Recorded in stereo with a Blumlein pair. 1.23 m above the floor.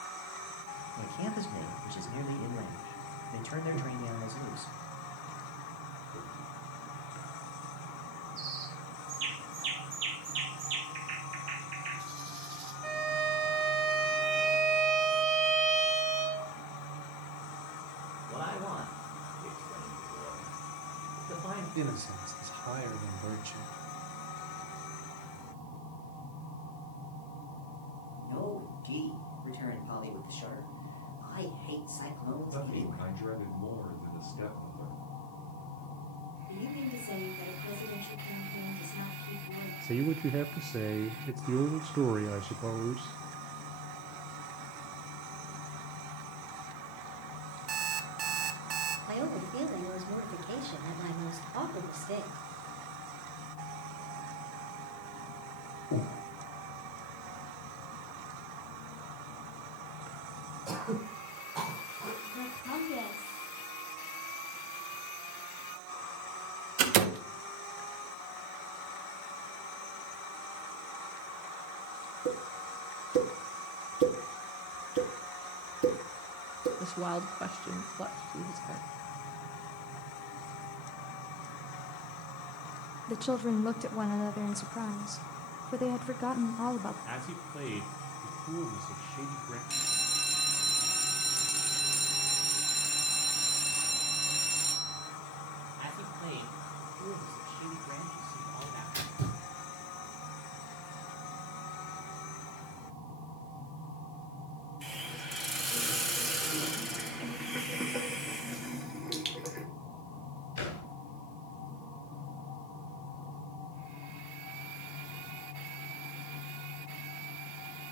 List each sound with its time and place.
1.0 s a man speaking: 55° left, 1.6 m
3.7 s breathing: 65° right, 2 m
6.1 s a dropped coin: 35° left, 5.5 m
8.4 s a bird: 45° right, 1.9 m
12.8 s a violin: 15° right, 2 m
18.3 s a man speaking: 10° left, 4 m
21.8 s a man speaking: 60° right, 1.1 m
28.2 s a man speaking: 70° left, 2 m
32.5 s a man speaking: 70° left, 3.5 m
36.5 s a woman speaking: 70° left, 3 m
39.8 s a man speaking: 20° right, 0.5 m
47.7 s an alarm clock: 35° right, 1.0 m
49.1 s a woman speaking: 55° right, 1.8 m
55.9 s breathing: 50° left, 1.5 m
60.7 s throat clearing: 15° right, 3 m
62.2 s a woman speaking: 20° left, 2.5 m
66.8 s a door slam: 45° right, 1.1 m
72.2 s a pop: 45° right, 3.5 m
76.8 s a woman speaking: 10° right, 0.9 m
83.1 s a woman speaking: 5° left, 0.6 m
87.0 s a man speaking: straight ahead, 1.2 m
89.7 s a bell: straight ahead, 0.8 m
95.8 s a man speaking: 65° right, 1.8 m
98.6 s tearing paper: 70° right, 2.5 m
104.8 s a hiss: 5° right, 1.7 m
110.6 s a thud: 50° left, 3.5 m